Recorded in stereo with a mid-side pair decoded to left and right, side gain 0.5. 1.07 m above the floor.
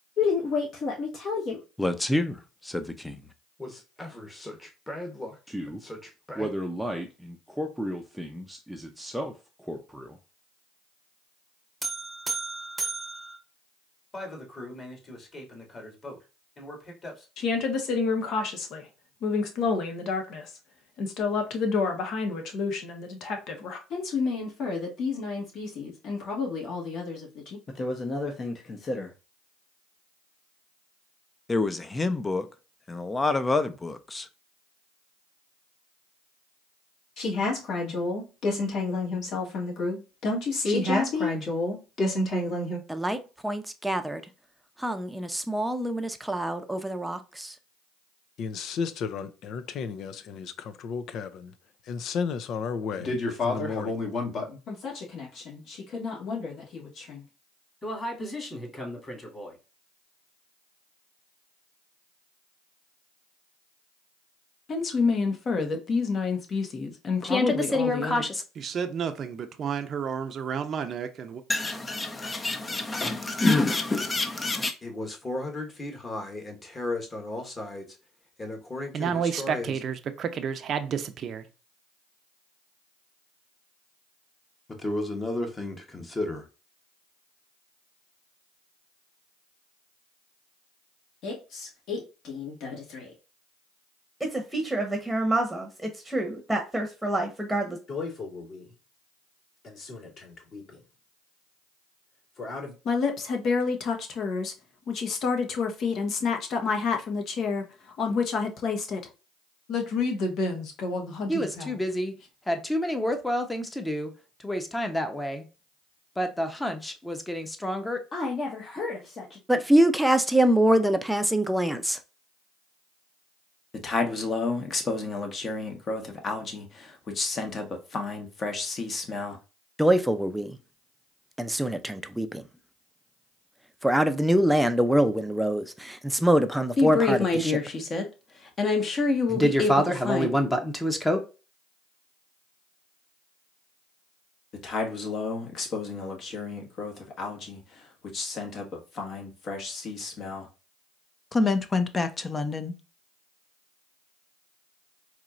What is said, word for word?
You didn't wait to let me tell you. Let's hear, said the king. Was ever such bad luck to such bad... whether light in corporeal things is itself corporeal. Five of the crew managed to escape in the cutter's boat, and were picked up. She entered the sitting room cautiously, moving slowly in the darkness, and stole up to the door behind which Lucian and the detective were. Hence we may infer that these nine species, and probably all the others of the genus. But there was another thing to consider. There was a hymn book and a lot of other books. She has, cried Joel, disentangling himself from the group. Don't you see, She has, cried Joel, disentangling him. The light points gathered, hung in a small luminous cloud over the rocks. He insisted on entertaining us in his comfortable cabin and sent us on our way. Did your father have only one button? From such a connection, she could not wonder that he would shrink. To a high position had come the printer boy. Hence we may infer that these nine species, and she entered the sitting room cautiously. He said nothing, but twined her arms around my neck and... It was four hundred feet high and terraced on all sides, and according to and not only spectators, but cricketers had disappeared. But there was another thing to consider. It's eighteen thirty-three. It's a feature of the Karamazovs, it's true, that thirst for life regardless. Joyful were we, and soon it turned to weeping. For out of... My lips had barely touched hers when she started to her feet and snatched up my hat from the chair on which I had placed it. Let Reed the Bins go on the hunting. He was too busy, had too many worthwhile things to do, to waste time that way. But the hunch was getting stronger. I never heard of such a... But few cast him more than a passing glance. The tide was low, exposing a luxuriant growth of algae, which sent up a fine, fresh sea smell. Joyful were we, and soon it turned to weeping. For out of the new land a whirlwind rose, and smote upon the forepart of the ship. Be brave, my dear, she said, and I'm sure you will be able to find... Did your father have only one button to his coat? The tide was low, exposing a luxuriant growth of algae, which sent up a fine, fresh sea smell. Clement went back to London.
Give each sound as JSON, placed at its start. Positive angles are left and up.
{"t": 0.2, "sound": "a woman speaking", "azimuth_deg": 55, "distance_m": 1.5}
{"t": 1.8, "sound": "a man speaking", "azimuth_deg": 10, "distance_m": 0.6}
{"t": 3.6, "sound": "a man speaking", "azimuth_deg": 15, "distance_m": 1.2}
{"t": 5.5, "sound": "a man speaking", "azimuth_deg": -5, "distance_m": 0.6}
{"t": 11.8, "sound": "a buzzer", "azimuth_deg": -15, "distance_m": 0.9}
{"t": 14.1, "sound": "a man speaking", "azimuth_deg": 35, "distance_m": 2.0}
{"t": 17.4, "sound": "a woman speaking", "azimuth_deg": 65, "distance_m": 1.3}
{"t": 23.9, "sound": "a woman speaking", "azimuth_deg": 65, "distance_m": 2.0}
{"t": 27.7, "sound": "a man speaking", "azimuth_deg": 35, "distance_m": 0.8}
{"t": 31.5, "sound": "a man speaking", "azimuth_deg": 20, "distance_m": 0.6}
{"t": 37.2, "sound": "a woman speaking", "azimuth_deg": 65, "distance_m": 2.5}
{"t": 40.6, "sound": "a woman speaking", "azimuth_deg": 50, "distance_m": 2.0}
{"t": 42.9, "sound": "a woman speaking", "azimuth_deg": -5, "distance_m": 0.6}
{"t": 48.4, "sound": "a man speaking", "azimuth_deg": 65, "distance_m": 0.5}
{"t": 52.9, "sound": "a man speaking", "azimuth_deg": 50, "distance_m": 1.8}
{"t": 54.7, "sound": "a woman speaking", "azimuth_deg": 65, "distance_m": 1.9}
{"t": 57.8, "sound": "a man speaking", "azimuth_deg": 25, "distance_m": 2.5}
{"t": 64.7, "sound": "a woman speaking", "azimuth_deg": 45, "distance_m": 1.0}
{"t": 67.2, "sound": "a woman speaking", "azimuth_deg": 20, "distance_m": 1.0}
{"t": 68.5, "sound": "a man speaking", "azimuth_deg": -50, "distance_m": 0.6}
{"t": 71.5, "sound": "a bird", "azimuth_deg": 25, "distance_m": 0.6}
{"t": 74.8, "sound": "a man speaking", "azimuth_deg": 25, "distance_m": 1.4}
{"t": 78.9, "sound": "a man speaking", "azimuth_deg": -55, "distance_m": 0.6}
{"t": 84.7, "sound": "a man speaking", "azimuth_deg": 25, "distance_m": 1.1}
{"t": 91.2, "sound": "a woman speaking", "azimuth_deg": 65, "distance_m": 2.0}
{"t": 94.2, "sound": "a woman speaking", "azimuth_deg": -5, "distance_m": 1.1}
{"t": 97.9, "sound": "a man speaking", "azimuth_deg": 50, "distance_m": 3.0}
{"t": 102.8, "sound": "a woman speaking", "azimuth_deg": 55, "distance_m": 1.0}
{"t": 109.7, "sound": "a woman speaking", "azimuth_deg": 70, "distance_m": 1.2}
{"t": 111.3, "sound": "a woman speaking", "azimuth_deg": 10, "distance_m": 0.9}
{"t": 118.1, "sound": "a woman speaking", "azimuth_deg": 35, "distance_m": 1.2}
{"t": 119.5, "sound": "a woman speaking", "azimuth_deg": -5, "distance_m": 0.6}
{"t": 123.7, "sound": "a man speaking", "azimuth_deg": 40, "distance_m": 1.2}
{"t": 129.8, "sound": "a man speaking", "azimuth_deg": -5, "distance_m": 0.5}
{"t": 136.8, "sound": "a woman speaking", "azimuth_deg": 40, "distance_m": 1.2}
{"t": 139.3, "sound": "a man speaking", "azimuth_deg": 10, "distance_m": 0.9}
{"t": 144.5, "sound": "a man speaking", "azimuth_deg": 55, "distance_m": 1.6}
{"t": 151.3, "sound": "a woman speaking", "azimuth_deg": 25, "distance_m": 0.7}